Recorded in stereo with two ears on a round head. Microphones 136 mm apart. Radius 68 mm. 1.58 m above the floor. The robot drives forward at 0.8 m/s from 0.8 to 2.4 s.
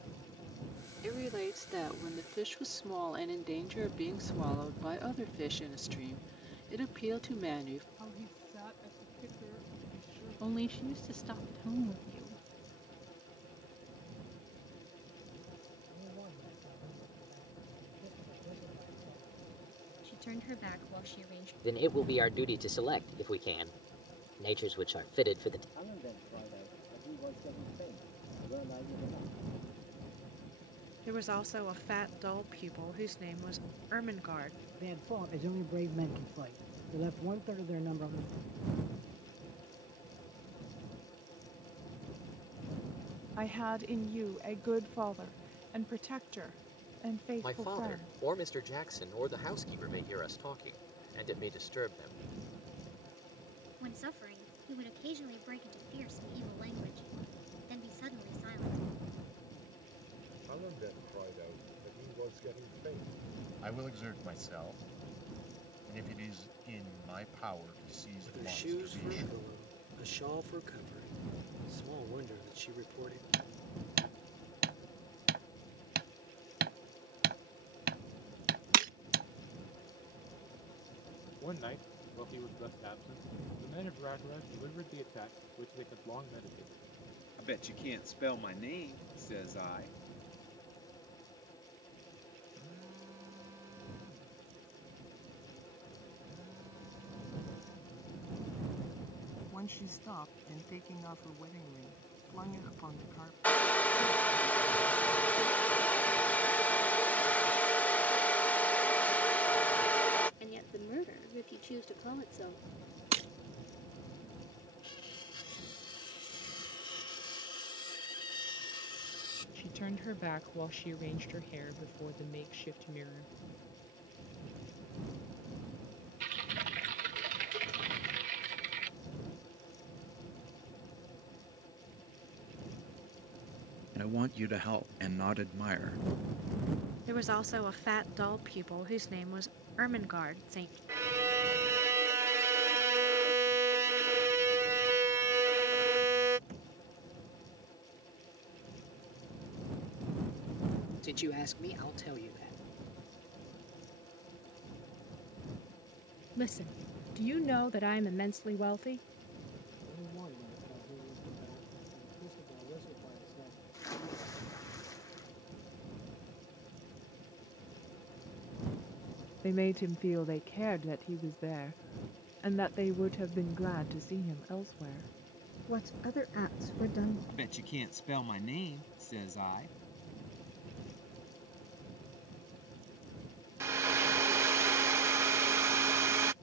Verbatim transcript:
It relates that when the fish was small and in danger of being swallowed by other fish in a stream, it appealed to Manu. How he sat as a kicker to be sure. Only she used to stop at home with you. She turned her back while she arranged. Then it will be our duty to select, if we can, natures which are fitted for the... T There was also a fat, dull pupil whose name was Ermengarde. They had fought as only brave men can fight. They left one-third of their number on the front. I had in you a good father, and protector, and faithful friend. My father, friend. or Mister Jackson, or the housekeeper may hear us talking, and it may disturb them. When suffering, he would occasionally break into fierce and evil language, then be suddenly silent. Alan then cried out that he was getting faint. I will exert myself, and if it is in my power to seize the monster, shoes for a pillow, a shawl for covering. Small wonder that she reported. One night, while he was thus absent, the men of Radra delivered the attack which they had long meditated. I bet you can't spell my name, says I. When she stopped and, taking off her wedding ring, flung it upon the carpet. And yet the murder, if you choose to call it so. She turned her back while she arranged her hair before the makeshift mirror. I want you to help and not admire. There was also a fat, dull pupil whose name was Ermengarde Saint. Since you ask me, I'll tell you that. Listen, do you know that I am immensely wealthy? Only one might have come here with the back, and Christabel whistled by his head. They made him feel they cared that he was there, and that they would have been glad to see him elsewhere. What other acts were done? I bet you can't spell my name, says I.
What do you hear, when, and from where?
1.0 s a woman speaking: centre (ahead or behind)
8.0 s a woman speaking: 5° right (ahead or behind)
10.4 s a woman speaking: 5° left (ahead or behind)
15.9 s a man speaking: 60° right (ahead or behind)
20.0 s a woman speaking: 75° left (ahead or behind)
21.6 s a man speaking: 30° left (ahead or behind)
25.8 s a man speaking: 55° left (ahead or behind)
31.1 s a woman speaking: 65° right (ahead or behind)
34.8 s a man speaking: 55° right (ahead or behind)
43.4 s a woman speaking: 10° right (ahead or behind)
47.4 s a man speaking: 25° left (ahead or behind)
53.8 s a woman speaking: 80° right
60.5 s a man speaking: 75° right (ahead or behind)
63.6 s a man speaking: 5° right (ahead or behind)
68.2 s a man speaking: 75° right (ahead or behind)
73.3 s hammering: 75° right (ahead or behind)
78.7 s breaking glass: 65° right (ahead or behind)
81.4 s a man speaking: 35° left (ahead or behind)
87.4 s a man speaking: 65° left (ahead or behind)
92.6 s a phone buzzing: 20° right (ahead or behind)
99.5 s a woman speaking: 15° left (ahead or behind)
103.4 s a hair dryer: 10° left (ahead or behind)
110.4 s a woman speaking: 60° left (ahead or behind)
113.1 s breaking glass: 45° right (ahead or behind)
114.8 s cutlery clinking: 30° left (ahead or behind)
119.5 s a woman speaking: 55° left (ahead or behind)
126.2 s typing on a keyboard: 55° right (ahead or behind)
133.9 s a man speaking: 65° right (ahead or behind)
137.1 s a woman speaking: 80° right
140.9 s a violin: 20° right (ahead or behind)
146.5 s a thud: 45° right (ahead or behind)
151.0 s a man speaking: 70° left (ahead or behind)
156.4 s a woman speaking: 65° left (ahead or behind)
159.8 s a man speaking: 25° left (ahead or behind)
163.7 s a splash: 25° left (ahead or behind)
169.4 s a woman speaking: 15° left (ahead or behind)
175.7 s a woman speaking: 70° left (ahead or behind)
177.3 s a man speaking: 50° left (ahead or behind)
183.6 s a hair dryer: 20° right (ahead or behind)